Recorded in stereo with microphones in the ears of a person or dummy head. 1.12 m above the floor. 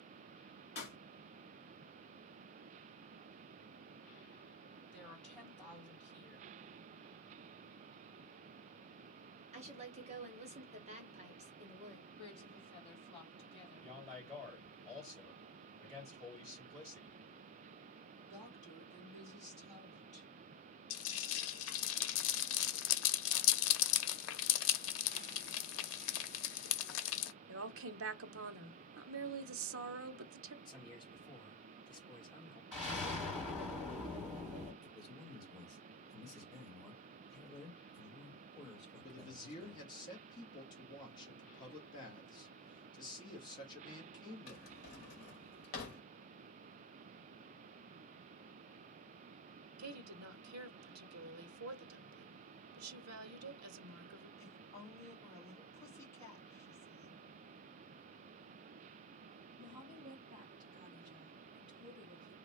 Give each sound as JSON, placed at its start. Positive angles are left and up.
{"t": 0.8, "sound": "a pop", "side_deg": 50, "distance_m": 1.9}
{"t": 4.9, "sound": "a woman speaking", "side_deg": 5, "distance_m": 2.0}
{"t": 9.5, "sound": "a woman speaking", "side_deg": -30, "distance_m": 1.0}
{"t": 12.2, "sound": "a woman speaking", "side_deg": 25, "distance_m": 1.4}
{"t": 13.8, "sound": "a man speaking", "side_deg": 5, "distance_m": 2.0}
{"t": 18.2, "sound": "a woman speaking", "side_deg": 5, "distance_m": 2.0}
{"t": 20.9, "sound": "frying", "side_deg": 80, "distance_m": 0.7}
{"t": 27.5, "sound": "a woman speaking", "side_deg": -65, "distance_m": 0.6}
{"t": 30.6, "sound": "a man speaking", "side_deg": 20, "distance_m": 1.7}
{"t": 32.7, "sound": "an explosion", "side_deg": 0, "distance_m": 2.0}
{"t": 34.8, "sound": "a man speaking", "side_deg": 0, "distance_m": 1.5}
{"t": 39.0, "sound": "a man speaking", "side_deg": 20, "distance_m": 1.2}
{"t": 44.5, "sound": "a drawer", "side_deg": 50, "distance_m": 1.2}
{"t": 49.8, "sound": "a woman speaking", "side_deg": -90, "distance_m": 0.7}
{"t": 54.4, "sound": "a woman speaking", "side_deg": 15, "distance_m": 1.5}
{"t": 59.6, "sound": "a woman speaking", "side_deg": -20, "distance_m": 1.4}